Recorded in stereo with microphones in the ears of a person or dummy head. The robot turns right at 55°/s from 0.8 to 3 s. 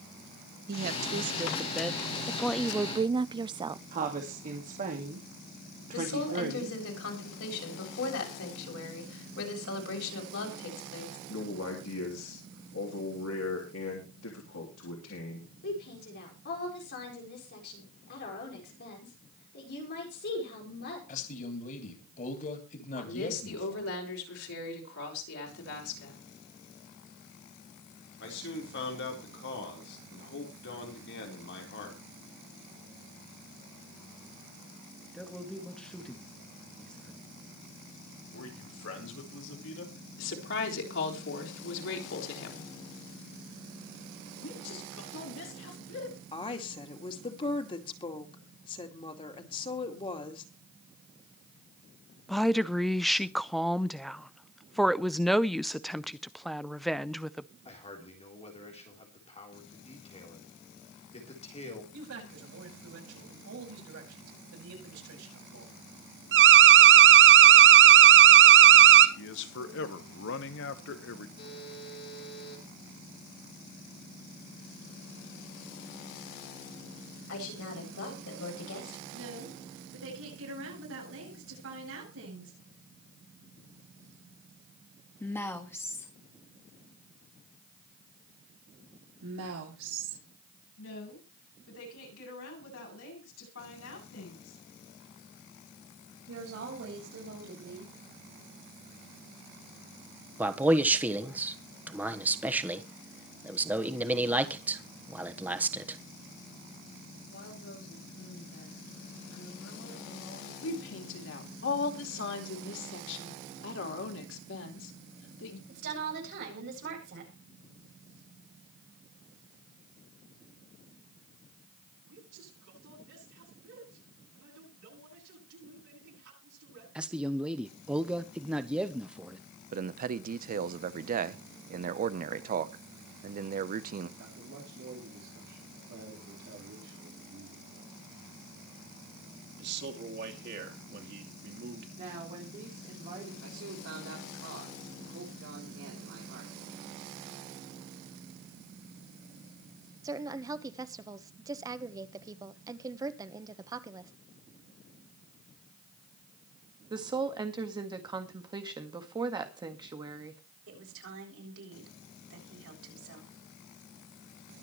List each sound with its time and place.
0.7 s a woman speaking: 60° right, 0.9 m; by 2.2 s 15° left, 0.9 m
2.3 s a woman speaking: 155° left, 0.6 m; by 3.8 s 165° right, 0.6 m
3.9 s a woman speaking: 35° right (ahead or behind), 2 m
5.9 s a woman speaking: 70° left (ahead or behind), 6.5 m
11.3 s a man speaking: 75° left (ahead or behind), 3.5 m
15.6 s a woman speaking: 60° left (ahead or behind), 5.5 m
21.1 s a man speaking: 35° left (ahead or behind), 2.5 m
23.0 s a woman speaking: 75° left (ahead or behind), 6 m
28.2 s a man speaking: 70° left (ahead or behind), 4.5 m
35.1 s a man speaking: 10° left (ahead or behind), 1.7 m
38.3 s a man speaking: 85° left, 5 m
40.2 s a woman speaking: 60° left (ahead or behind), 4 m
44.4 s a man speaking: 85° left, 3.5 m
46.3 s a woman speaking: 20° left (ahead or behind), 2 m
52.3 s a woman speaking: 5° left (ahead or behind), 0.5 m
57.6 s a man speaking: 40° left (ahead or behind), 4 m
61.9 s a man speaking: 75° right (ahead or behind), 9 m
66.3 s an alarm: 55° right (ahead or behind), 1.0 m
69.2 s a man speaking: 75° left (ahead or behind), 1.3 m
71.4 s a buzzer: 60° left (ahead or behind), 5.5 m
77.3 s a woman speaking: 85° left, 7.5 m
79.1 s a woman speaking: 90° right, 9 m
85.2 s a woman speaking: 20° left (ahead or behind), 1.7 m
89.2 s a woman speaking: 75° right (ahead or behind), 3 m
90.8 s a woman speaking: 90° left, 9 m
96.3 s a woman speaking: 80° right, 6 m
100.4 s a man speaking: 15° right (ahead or behind), 1.2 m
107.3 s a woman speaking: 90° left, 8.5 m
110.6 s a woman speaking: 60° left (ahead or behind), 3.5 m
115.7 s a woman speaking: 55° right (ahead or behind), 8.5 m
122.0 s a man speaking: 60° right (ahead or behind), 10 m
127.0 s a man speaking: centre (ahead or behind), 0.6 m
129.7 s a man speaking: 40° right (ahead or behind), 0.8 m
134.2 s a man speaking: 55° right (ahead or behind), 3 m
139.6 s a man speaking: 70° right (ahead or behind), 3 m
142.0 s a woman speaking: 25° right (ahead or behind), 3.5 m
143.4 s a man speaking: 90° right, 6 m
150.0 s a woman speaking: 30° right (ahead or behind), 1.0 m
156.9 s a woman speaking: 10° right (ahead or behind), 1.7 m
160.7 s a woman speaking: 85° right, 7 m